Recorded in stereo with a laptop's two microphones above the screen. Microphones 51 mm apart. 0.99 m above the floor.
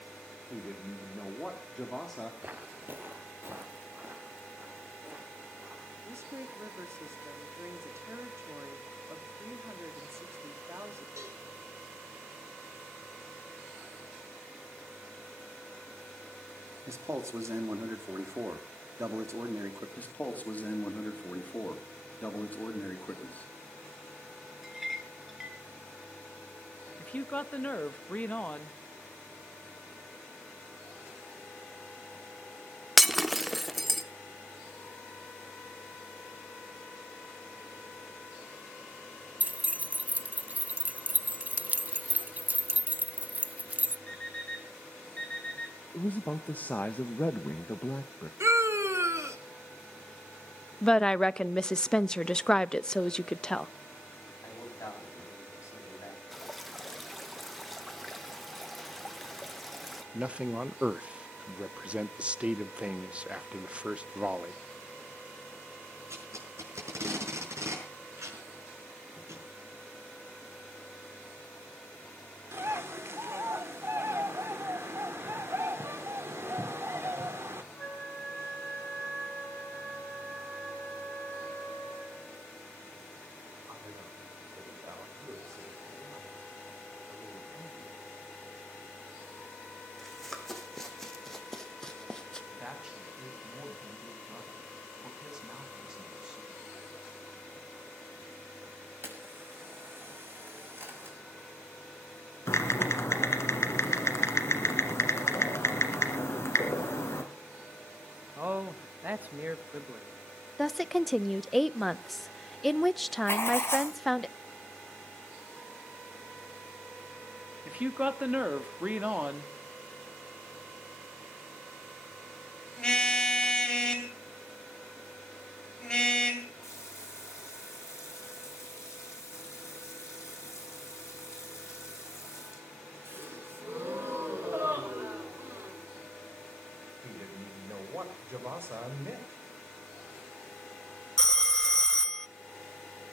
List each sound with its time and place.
0.5 s a man speaking: 10° left (ahead or behind), 2.5 m
2.4 s footsteps: 35° right (ahead or behind), 1.1 m; by 5.9 s 50° right (ahead or behind), 5 m
6.0 s a woman speaking: 65° right (ahead or behind), 1.8 m
11.2 s a cowbell: 75° right (ahead or behind), 5 m
16.9 s a man speaking: 75° right (ahead or behind), 2.5 m
20.0 s a man speaking: 30° left (ahead or behind), 2 m
24.6 s a clink: 10° right (ahead or behind), 1.7 m
27.0 s a woman speaking: 30° left (ahead or behind), 0.8 m
33.0 s breaking glass: 5° right (ahead or behind), 0.7 m
39.4 s keys jangling: 30° right (ahead or behind), 0.6 m
44.1 s an alarm clock: 25° left (ahead or behind), 5.5 m
45.9 s a man speaking: 30° left (ahead or behind), 0.6 m
48.4 s a scream: 70° right (ahead or behind), 1.8 m
50.8 s a woman speaking: 20° left (ahead or behind), 0.5 m
54.4 s a man speaking: 70° left (ahead or behind), 7.5 m
56.3 s dripping: centre (ahead or behind), 1.1 m
60.1 s a man speaking: 25° right (ahead or behind), 0.5 m
66.1 s tape being pulled: 70° right (ahead or behind), 5.5 m
72.5 s a bird: 60° right (ahead or behind), 2.0 m
77.7 s a flute: 60° left (ahead or behind), 7.5 m
83.7 s a man speaking: 85° right, 5 m
90.0 s running footsteps: 5° left (ahead or behind), 3.5 m; by 92.4 s 15° left (ahead or behind), 2 m
92.5 s a woman speaking: 10° right (ahead or behind), 6 m
99.0 s a camera shutter: 45° right (ahead or behind), 6 m
102.5 s typing on a keyboard: 65° left (ahead or behind), 1.9 m
108.4 s a man speaking: 40° right (ahead or behind), 1.0 m
110.6 s a woman speaking: 5° left (ahead or behind), 0.6 m
113.3 s writing: 55° left (ahead or behind), 4 m
117.7 s a woman speaking: 25° right (ahead or behind), 1.8 m
122.8 s a car horn: 15° left (ahead or behind), 2.5 m
126.6 s a running tap: 70° left (ahead or behind), 7 m
133.1 s a gasp: 50° right (ahead or behind), 4.5 m
137.0 s a man speaking: 50° right (ahead or behind), 4 m
141.2 s a phone ringing: 15° left (ahead or behind), 0.5 m